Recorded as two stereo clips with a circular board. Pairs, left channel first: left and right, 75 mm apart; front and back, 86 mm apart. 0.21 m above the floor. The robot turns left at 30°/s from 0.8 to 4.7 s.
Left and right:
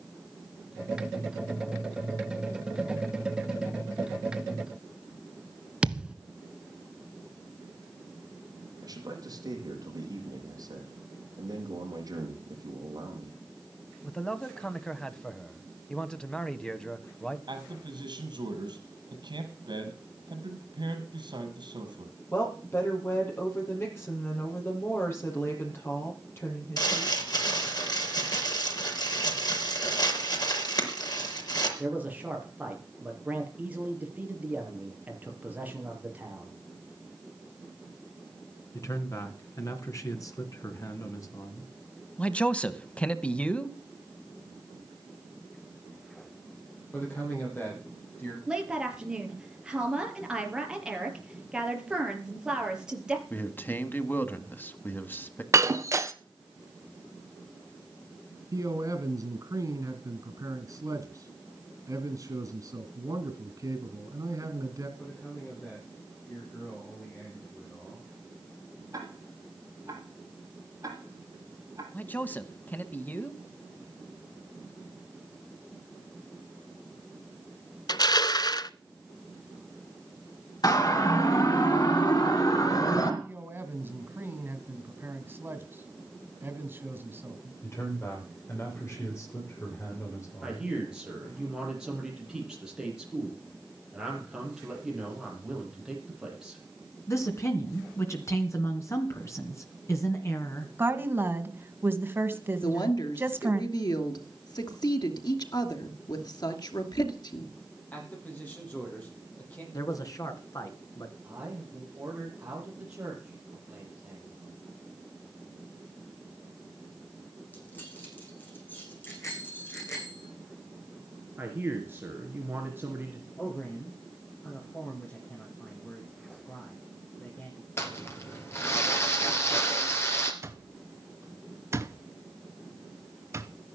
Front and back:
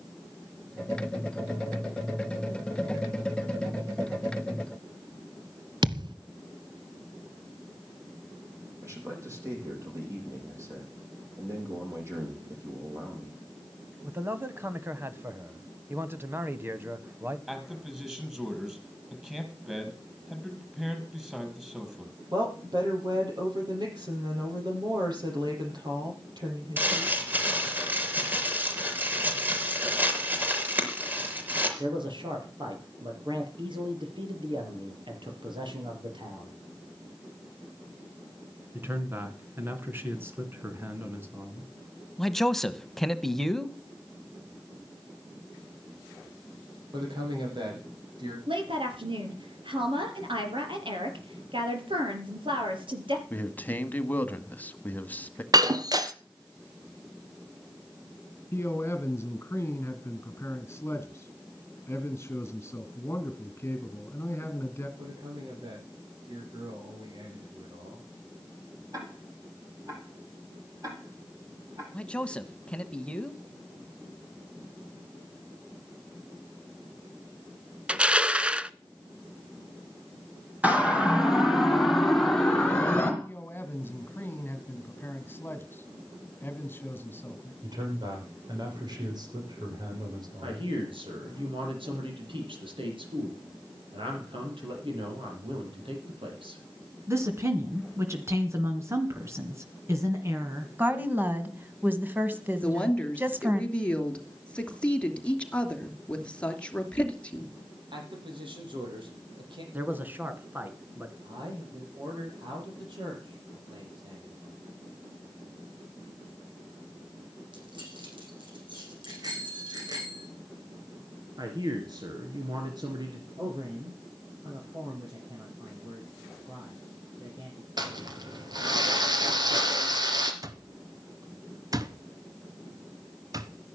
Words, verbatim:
I should like to stay here till the evening, I said, and then go on my journey, if you will allow me. With the love that Connachar had for her, he wanted to marry Deirdre right at the physician's orders. The camp bed had been prepared beside the sofa. Well, better wed over the Nixon than over the moor, said Laban Tall, turning his head. There was a sharp fight, but Brant easily defeated the enemy and took possession of the town. He turned back, and after she had slipped her hand on his arm, "Why, Joseph, can it be you?" For the coming of that dear... Late that afternoon, Helma and Ivra and Eric gathered ferns and flowers to deck... We have tamed a wilderness. We have spec... P O Evans and Crean have been preparing sledges. Evans shows himself wonderfully capable, and I have an adept... For the coming of that dear girl only added to it all. Why, Joseph, can it be you? Evans shows himself. He turned back, and after she had slipped her hand on his arm... I hear, sir, you wanted somebody to teach the state school, and I'm come to let you know I'm willing to take the place. This opinion, which obtains among some persons, is an error. Gardy Ludd was the first visitor. The wonders just revealed succeeded each other with such rapidity. At the physician's orders, the king... There was a sharp fight, but I have been ordered out of the church. I hear, sir, you wanted somebody to... Ogrin, on a form which I cannot find words to describe. They can't be...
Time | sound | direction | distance
5.8 | a thud | 165° right | 1.1 m
8.8 | a man speaking | 125° right | 6 m
14.0 | a man speaking | 150° left | 1.2 m
17.5 | a man speaking | 100° right | 5.5 m
22.3 | a woman speaking | 145° left | 6.5 m
26.8 | crumpling | 115° left | 5 m
31.8 | a man speaking | 160° right | 5 m
38.7 | a man speaking | 120° left | 2.5 m
42.2 | a man speaking | 75° left | 1.0 m
46.9 | a man speaking | 155° left | 8.5 m
48.5 | a woman speaking | 170° right | 4.5 m
53.3 | a man speaking | 55° left | 1.4 m
55.5 | breaking glass | 135° right | 1.0 m
58.5 | a man speaking | 65° right | 2 m
65.0 | a man speaking | 165° left | 8.5 m
68.9 | ticking | 135° right | 6 m
71.9 | a man speaking | 60° left | 1.1 m
77.9 | crushing | 105° left | 0.7 m
80.6 | a siren | 110° left | 4.5 m
83.2 | a man speaking | 50° right | 2 m
87.6 | a man speaking | 145° left | 9.5 m
90.4 | a man speaking | 170° right | 7.5 m
97.1 | a woman speaking | 130° left | 2 m
100.8 | a woman speaking | 130° right | 1.9 m
102.6 | a woman speaking | 75° left | 2.5 m
107.9 | a man speaking | 160° left | 6.5 m
109.7 | a man speaking | 115° left | 2.5 m
111.2 | a man speaking | 165° right | 7 m
117.5 | keys jangling | 155° left | 6.5 m
119.1 | a bicycle bell | 140° left | 9 m
121.4 | a man speaking | 150° right | 3 m
123.4 | a man speaking | 160° left | 9 m
127.8 | crumpling | 145° left | 2.5 m
130.4 | an alarm clock | 140° right | 1.0 m